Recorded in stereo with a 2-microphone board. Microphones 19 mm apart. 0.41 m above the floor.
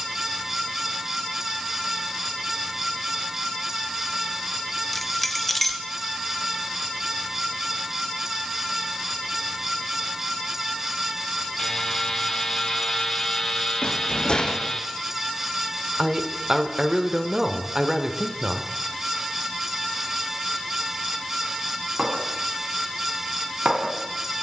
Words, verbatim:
I, I, I really don't know. I rather think not.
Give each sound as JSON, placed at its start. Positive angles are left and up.
{"t": 4.9, "sound": "keys jangling", "side_deg": 10, "distance_m": 1.1}
{"t": 11.6, "sound": "a buzzer", "side_deg": 30, "distance_m": 1.6}
{"t": 13.8, "sound": "a rattle", "side_deg": 55, "distance_m": 3.5}
{"t": 16.0, "sound": "a man speaking", "side_deg": -25, "distance_m": 1.5}
{"t": 22.0, "sound": "a clink", "side_deg": -75, "distance_m": 2.5}